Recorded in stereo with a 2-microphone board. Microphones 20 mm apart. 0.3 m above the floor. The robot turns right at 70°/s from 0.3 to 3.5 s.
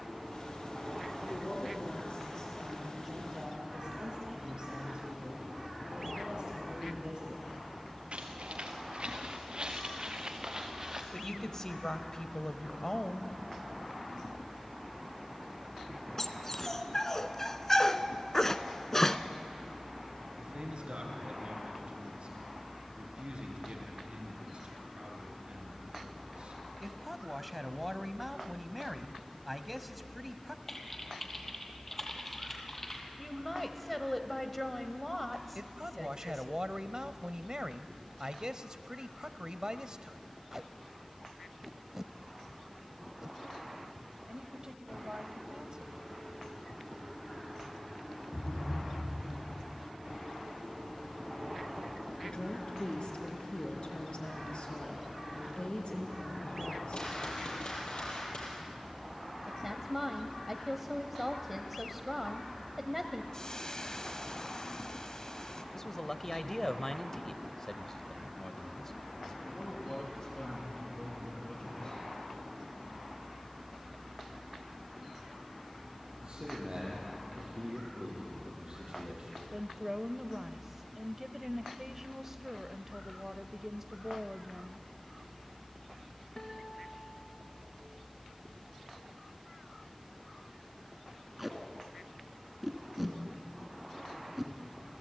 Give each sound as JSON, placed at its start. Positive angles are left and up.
{"t": 1.2, "sound": "a woman speaking", "azimuth_deg": 65, "distance_m": 7.5}
{"t": 8.1, "sound": "footsteps", "side_deg": -75, "distance_m": 2.5}
{"t": 11.1, "sound": "a woman speaking", "side_deg": 30, "distance_m": 1.5}
{"t": 16.2, "sound": "a dog barking", "side_deg": 20, "distance_m": 0.9}
{"t": 20.4, "sound": "a man speaking", "side_deg": -60, "distance_m": 5.0}
{"t": 26.8, "sound": "a man speaking", "side_deg": 0, "distance_m": 1.5}
{"t": 30.7, "sound": "typing on a keyboard", "side_deg": 15, "distance_m": 2.5}
{"t": 33.2, "sound": "a woman speaking", "side_deg": 5, "distance_m": 1.4}
{"t": 35.5, "sound": "a man speaking", "side_deg": -35, "distance_m": 1.1}
{"t": 40.5, "sound": "tape being pulled", "side_deg": -20, "distance_m": 0.9}
{"t": 44.3, "sound": "a woman speaking", "side_deg": -40, "distance_m": 1.5}
{"t": 48.3, "sound": "a thud", "side_deg": 40, "distance_m": 9.0}
{"t": 52.2, "sound": "a woman speaking", "side_deg": 60, "distance_m": 4.5}
{"t": 56.9, "sound": "a whoosh", "side_deg": 55, "distance_m": 6.0}
{"t": 59.5, "sound": "a woman speaking", "side_deg": -5, "distance_m": 1.3}
{"t": 63.3, "sound": "frying", "side_deg": 35, "distance_m": 1.5}
{"t": 65.7, "sound": "a man speaking", "side_deg": 25, "distance_m": 0.9}
{"t": 69.5, "sound": "a man speaking", "side_deg": 45, "distance_m": 7.0}
{"t": 76.2, "sound": "a man speaking", "side_deg": -40, "distance_m": 9.0}
{"t": 79.5, "sound": "a woman speaking", "side_deg": -15, "distance_m": 0.9}
{"t": 86.4, "sound": "a guitar", "side_deg": 45, "distance_m": 5.5}
{"t": 91.4, "sound": "tape being pulled", "side_deg": -5, "distance_m": 2.5}